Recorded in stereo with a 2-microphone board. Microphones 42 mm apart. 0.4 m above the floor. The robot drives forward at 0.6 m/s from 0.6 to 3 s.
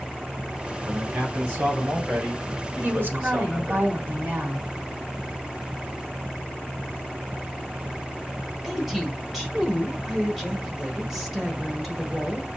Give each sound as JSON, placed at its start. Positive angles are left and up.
{"t": 0.8, "sound": "a man speaking", "side_deg": -50, "distance_m": 2.5}
{"t": 2.8, "sound": "a woman speaking", "side_deg": -50, "distance_m": 1.2}
{"t": 8.6, "sound": "a woman speaking", "side_deg": 0, "distance_m": 1.3}